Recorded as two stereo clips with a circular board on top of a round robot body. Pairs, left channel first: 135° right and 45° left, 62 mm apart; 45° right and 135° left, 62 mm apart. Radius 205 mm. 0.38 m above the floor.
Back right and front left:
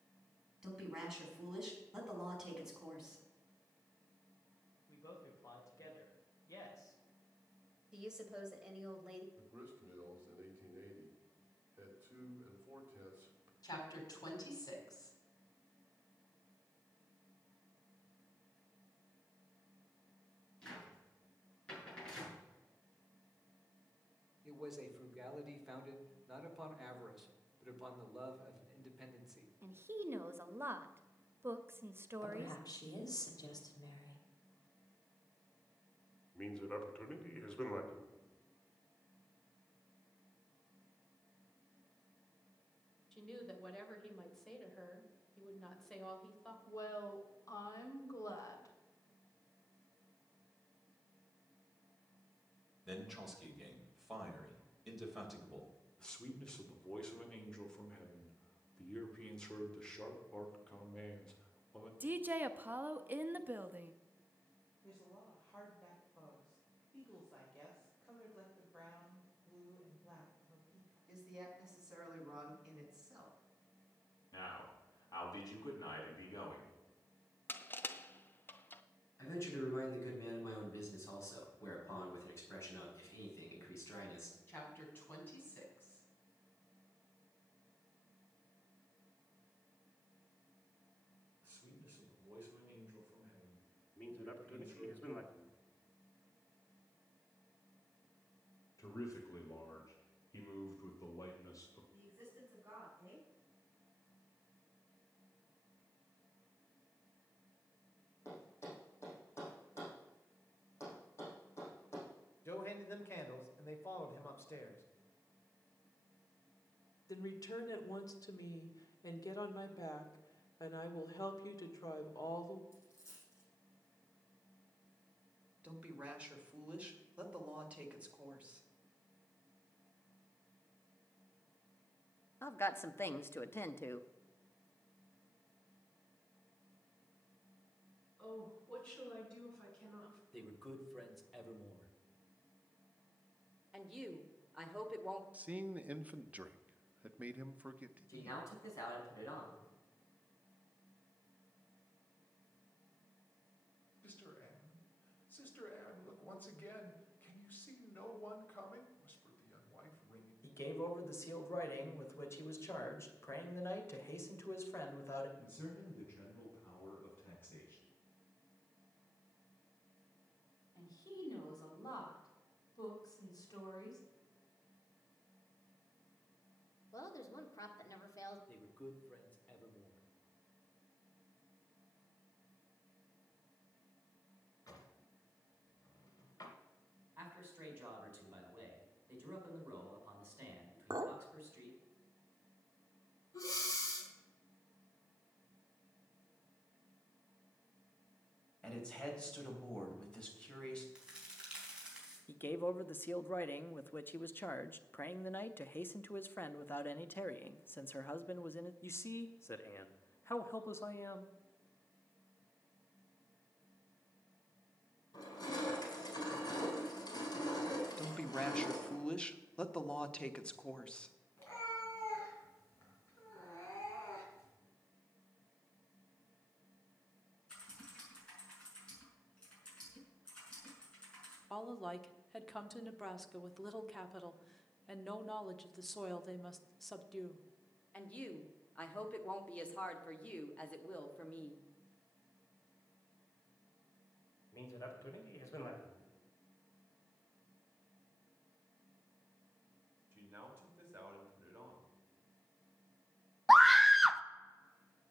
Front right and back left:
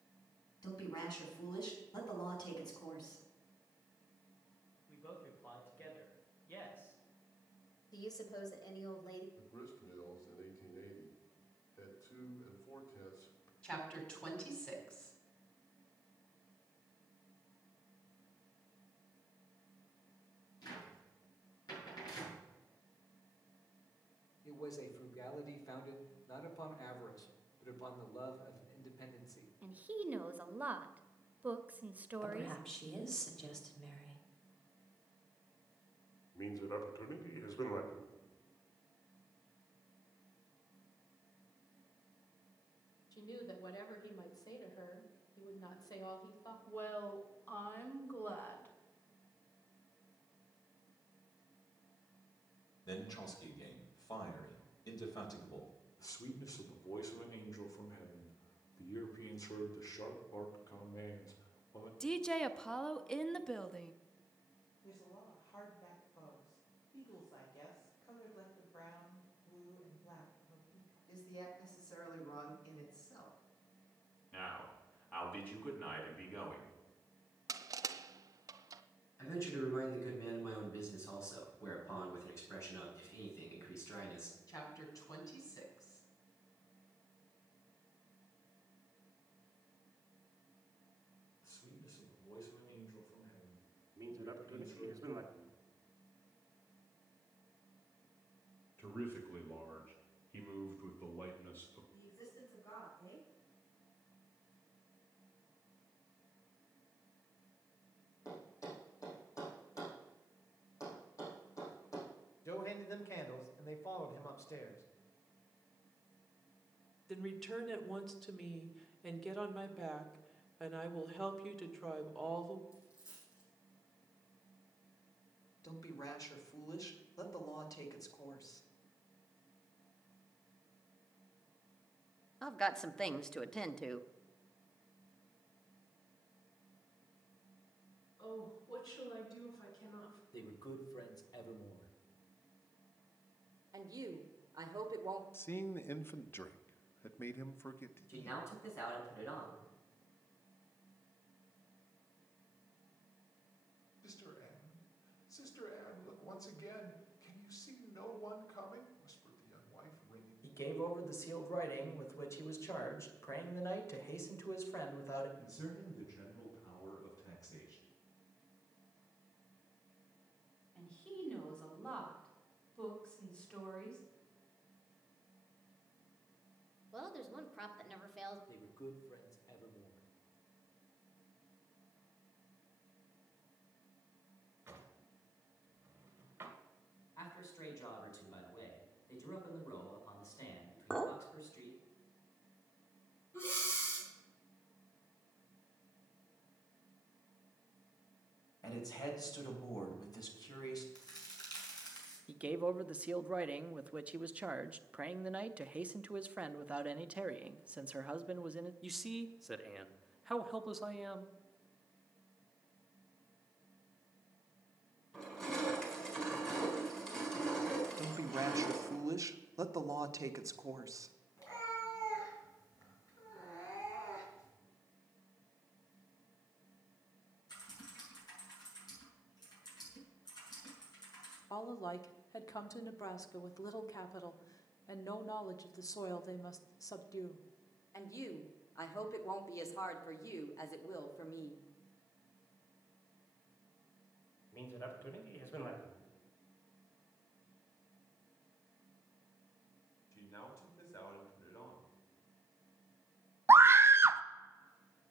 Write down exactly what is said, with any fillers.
Don't be rash or foolish. Let the law take its course. We both replied together, yes. Do you suppose that any old lady? The grist mills in eighteen eighty had two and four tenths. Chapter twenty-six. It was a frugality founded not upon avarice, but upon the love of independency. And he knows a lot. Books and stories. Perhaps she is, suggested Mary. Means that opportunity has been lacking. She knew that whatever he might say to her, he would not say all he thought. Well, I'm glad. Then Trotsky again, fiery, indefatigable. The sweetness of the voice of an angel from heaven. The Europeans heard the sharp bark commands. D J Apollo in the building. There's a lot of hardback bugs. Beetles, I guess, colored like the brown, blue, and black of a peacock. Is the act necessarily wrong in itself? Now, I'll bid you good night and be going. I venture to remind the good man of my own business also, whereupon, with an expression of, if anything, increased dryness. Chapter twenty-six. The sweetness of the voice of an angel from heaven. Means that opportunity has been lacking. Terrifically large, he moved with the lightness of the existence of God, eh? Joe handed them candles, and they followed him upstairs. Then return at once to me, and get on my back, and I will help you to drive all the... Don't be rash or foolish. Let the law take its course. I've got some things to attend to. Oh, what shall I do if I cannot? They were good friends evermore. And you, I hope it won't... Seeing the infant drink had made him forget to eat. He now took this out and put it on. Sister Anne, Sister Anne, look once again. Can you see no one coming? Whispered the young wife, ringing. He gave over the sealed writing with which he was charged, praying the knight to hasten to his friend without it. Concerning the general power of taxation. And he knows a lot. Books and stories. Well, there's one prop that never failed. They were good friends evermore. After a stray jog or two by the way, they drew up in the row upon the stand between Oxford Street At its head stood a board with this curious... He gave over the sealed writing with which he was charged, praying the knight to hasten to his friend without any tarrying, since her husband was in it. You see, said Anne, how helpless I am. Don't be rash or foolish. Let the law take its course. All alike had come to Nebraska with little capital and no knowledge of the soil they must subdue. And you, I hope it won't be as hard for you as it will for me. Means that opportunity has been lacking. She now took this out and put it on.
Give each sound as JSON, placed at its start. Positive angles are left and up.
{"t": 0.6, "sound": "a woman speaking", "azimuth_deg": -35, "distance_m": 5.5}
{"t": 4.9, "sound": "a man speaking", "azimuth_deg": -100, "distance_m": 3.5}
{"t": 7.9, "sound": "a woman speaking", "azimuth_deg": -35, "distance_m": 2.5}
{"t": 9.4, "sound": "a man speaking", "azimuth_deg": -20, "distance_m": 3.5}
{"t": 13.6, "sound": "a woman speaking", "azimuth_deg": -120, "distance_m": 4.5}
{"t": 20.6, "sound": "a cupboard door", "azimuth_deg": -60, "distance_m": 7.0}
{"t": 24.4, "sound": "a man speaking", "azimuth_deg": -40, "distance_m": 2.5}
{"t": 29.6, "sound": "a woman speaking", "azimuth_deg": 80, "distance_m": 1.3}
{"t": 32.2, "sound": "a woman speaking", "azimuth_deg": -125, "distance_m": 3.0}
{"t": 36.4, "sound": "a man speaking", "azimuth_deg": -60, "distance_m": 2.0}
{"t": 43.1, "sound": "a woman speaking", "azimuth_deg": -50, "distance_m": 2.5}
{"t": 46.6, "sound": "a woman speaking", "azimuth_deg": -105, "distance_m": 3.0}
{"t": 52.9, "sound": "a man speaking", "azimuth_deg": -40, "distance_m": 3.5}
{"t": 56.0, "sound": "a man speaking", "azimuth_deg": -60, "distance_m": 2.5}
{"t": 62.0, "sound": "a woman speaking", "azimuth_deg": 25, "distance_m": 1.1}
{"t": 64.8, "sound": "a woman speaking", "azimuth_deg": -60, "distance_m": 3.0}
{"t": 71.1, "sound": "a man speaking", "azimuth_deg": -35, "distance_m": 5.0}
{"t": 74.3, "sound": "a man speaking", "azimuth_deg": -110, "distance_m": 4.5}
{"t": 77.5, "sound": "crushing", "azimuth_deg": 165, "distance_m": 0.7}
{"t": 79.2, "sound": "a man speaking", "azimuth_deg": -90, "distance_m": 5.5}
{"t": 84.5, "sound": "a woman speaking", "azimuth_deg": -75, "distance_m": 4.5}
{"t": 91.4, "sound": "a man speaking", "azimuth_deg": -20, "distance_m": 6.0}
{"t": 94.0, "sound": "a man speaking", "azimuth_deg": 165, "distance_m": 1.7}
{"t": 98.8, "sound": "a man speaking", "azimuth_deg": -105, "distance_m": 2.0}
{"t": 101.9, "sound": "a woman speaking", "azimuth_deg": -15, "distance_m": 5.0}
{"t": 108.2, "sound": "a thud", "azimuth_deg": -85, "distance_m": 6.0}
{"t": 112.5, "sound": "a man speaking", "azimuth_deg": -85, "distance_m": 2.5}
{"t": 117.1, "sound": "a woman speaking", "azimuth_deg": -130, "distance_m": 2.0}
{"t": 122.7, "sound": "a dropped coin", "azimuth_deg": -85, "distance_m": 5.5}
{"t": 125.6, "sound": "a woman speaking", "azimuth_deg": -25, "distance_m": 2.5}
{"t": 132.4, "sound": "a woman speaking", "azimuth_deg": -120, "distance_m": 1.0}
{"t": 138.2, "sound": "a woman speaking", "azimuth_deg": -60, "distance_m": 6.0}
{"t": 140.3, "sound": "a man speaking", "azimuth_deg": -45, "distance_m": 2.5}
{"t": 143.7, "sound": "a woman speaking", "azimuth_deg": 125, "distance_m": 1.4}
{"t": 145.3, "sound": "a man speaking", "azimuth_deg": -10, "distance_m": 1.0}
{"t": 148.1, "sound": "a man speaking", "azimuth_deg": -95, "distance_m": 5.0}
{"t": 154.0, "sound": "a man speaking", "azimuth_deg": -75, "distance_m": 2.5}
{"t": 160.4, "sound": "a man speaking", "azimuth_deg": -90, "distance_m": 2.5}
{"t": 165.4, "sound": "a man speaking", "azimuth_deg": -75, "distance_m": 5.0}
{"t": 170.8, "sound": "a woman speaking", "azimuth_deg": -120, "distance_m": 4.0}
{"t": 176.9, "sound": "a woman speaking", "azimuth_deg": -135, "distance_m": 2.0}
{"t": 178.5, "sound": "a man speaking", "azimuth_deg": -70, "distance_m": 2.0}
{"t": 184.7, "sound": "a drawer", "azimuth_deg": -165, "distance_m": 1.9}
{"t": 187.2, "sound": "a man speaking", "azimuth_deg": -15, "distance_m": 4.5}
{"t": 190.9, "sound": "a clink", "azimuth_deg": 30, "distance_m": 1.1}
{"t": 193.3, "sound": "breathing", "azimuth_deg": -100, "distance_m": 3.5}
{"t": 198.6, "sound": "a man speaking", "azimuth_deg": -60, "distance_m": 3.5}
{"t": 200.9, "sound": "a crack", "azimuth_deg": -30, "distance_m": 4.0}
{"t": 202.3, "sound": "a man speaking", "azimuth_deg": -170, "distance_m": 0.9}
{"t": 208.8, "sound": "a man speaking", "azimuth_deg": -140, "distance_m": 1.1}
{"t": 215.1, "sound": "crushing", "azimuth_deg": -125, "distance_m": 4.0}
{"t": 218.0, "sound": "a woman speaking", "azimuth_deg": 155, "distance_m": 1.2}
{"t": 221.4, "sound": "a cat meowing", "azimuth_deg": -80, "distance_m": 4.0}
{"t": 227.5, "sound": "typing on a keyboard", "azimuth_deg": -60, "distance_m": 7.0}
{"t": 231.5, "sound": "a woman speaking", "azimuth_deg": -50, "distance_m": 1.4}
{"t": 237.9, "sound": "a woman speaking", "azimuth_deg": -70, "distance_m": 1.9}
{"t": 244.5, "sound": "a man speaking", "azimuth_deg": -95, "distance_m": 3.5}
{"t": 250.1, "sound": "a man speaking", "azimuth_deg": -15, "distance_m": 4.5}
{"t": 253.5, "sound": "a scream", "azimuth_deg": 135, "distance_m": 0.9}